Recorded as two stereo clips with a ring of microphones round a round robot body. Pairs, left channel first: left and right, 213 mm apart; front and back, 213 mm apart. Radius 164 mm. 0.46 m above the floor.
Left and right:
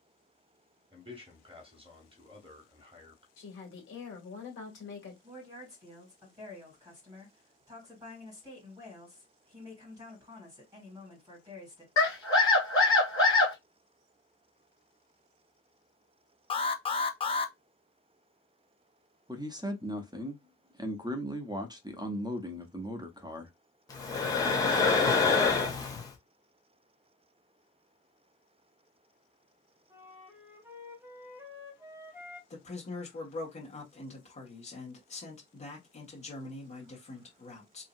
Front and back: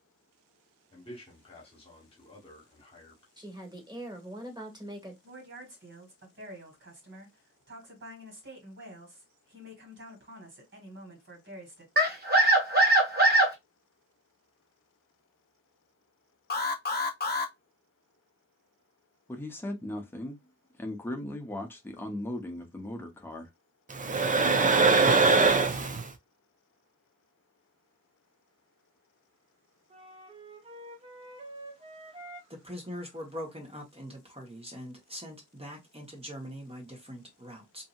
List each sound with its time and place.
0.9 s a man speaking: 45° right, 1.2 m
3.4 s a woman speaking: 110° left, 1.5 m
5.2 s a woman speaking: 165° right, 1.9 m
12.0 s a scream: 160° left, 1.8 m
16.5 s an alarm: 30° left, 0.8 m
19.3 s a man speaking: 60° right, 0.7 m
23.9 s breathing: 155° left, 0.6 m
29.9 s a flute: 160° right, 0.8 m
32.5 s a man speaking: 130° left, 1.4 m